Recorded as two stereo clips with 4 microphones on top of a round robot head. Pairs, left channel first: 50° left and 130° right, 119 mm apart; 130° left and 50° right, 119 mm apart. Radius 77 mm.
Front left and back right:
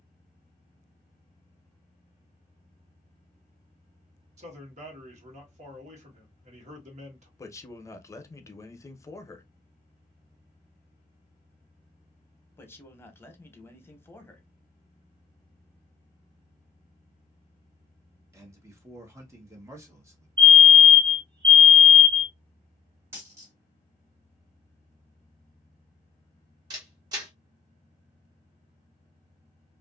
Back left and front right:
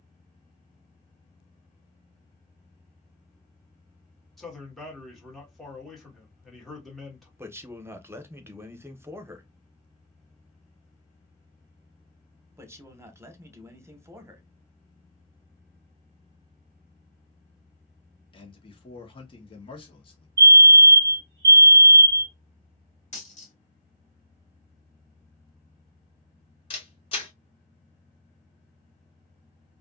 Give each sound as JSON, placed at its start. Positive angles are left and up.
{"t": 4.4, "sound": "a man speaking", "azimuth_deg": -145, "distance_m": 1.3}
{"t": 7.4, "sound": "a man speaking", "azimuth_deg": 5, "distance_m": 0.6}
{"t": 12.6, "sound": "a man speaking", "azimuth_deg": -5, "distance_m": 0.8}
{"t": 18.3, "sound": "a man speaking", "azimuth_deg": 170, "distance_m": 1.0}
{"t": 20.4, "sound": "a fire alarm", "azimuth_deg": -110, "distance_m": 1.7}
{"t": 23.1, "sound": "a dropped coin", "azimuth_deg": 160, "distance_m": 1.6}
{"t": 26.7, "sound": "a camera shutter", "azimuth_deg": 175, "distance_m": 0.8}